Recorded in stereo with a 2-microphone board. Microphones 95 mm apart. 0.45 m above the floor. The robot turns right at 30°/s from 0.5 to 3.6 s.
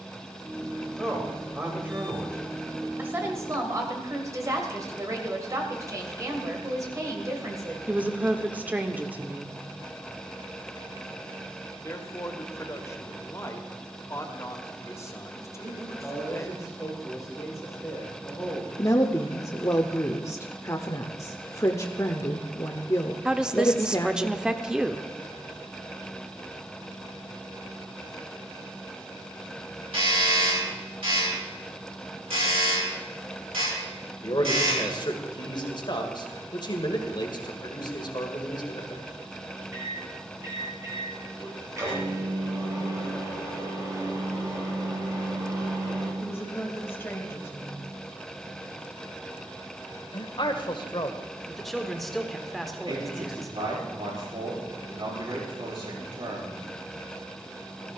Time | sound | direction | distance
1.0 | a man speaking | 175° left | 2.5 m
3.0 | a woman speaking | 20° right (ahead or behind) | 2.5 m
7.9 | a woman speaking | 20° right (ahead or behind) | 1.2 m
11.8 | a man speaking | 30° left (ahead or behind) | 1.7 m
15.6 | a man speaking | 5° right (ahead or behind) | 8 m
18.8 | a woman speaking | 35° left (ahead or behind) | 0.8 m
23.2 | a woman speaking | 5° right (ahead or behind) | 0.8 m
29.9 | a doorbell | 75° right (ahead or behind) | 8 m
34.2 | a man speaking | 55° left (ahead or behind) | 2.0 m
39.7 | a microwave | 35° right (ahead or behind) | 7 m
46.2 | a woman speaking | 25° left (ahead or behind) | 2.5 m
50.1 | a man speaking | 55° left (ahead or behind) | 1.4 m
51.5 | a man speaking | 5° left (ahead or behind) | 1.5 m
52.9 | a man speaking | 70° right (ahead or behind) | 8 m